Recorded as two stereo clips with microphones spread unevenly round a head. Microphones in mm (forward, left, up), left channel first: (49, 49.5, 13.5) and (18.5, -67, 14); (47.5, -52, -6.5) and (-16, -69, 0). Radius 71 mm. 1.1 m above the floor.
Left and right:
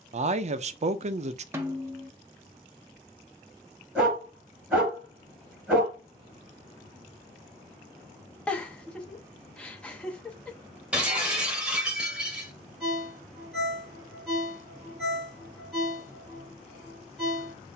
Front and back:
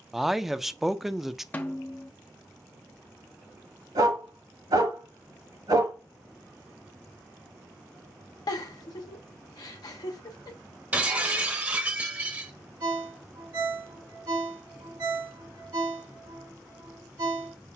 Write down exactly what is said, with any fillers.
I have spoken the truth.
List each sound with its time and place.
0.1 s a man speaking: 75° right, 0.5 m
1.5 s a snare drum: 45° right, 0.6 m
4.0 s a dog barking: 175° left, 3.5 m
8.5 s a giggle: 5° right, 0.8 m
10.9 s breaking glass: straight behind, 0.9 m
12.8 s a ringtone: 165° left, 3 m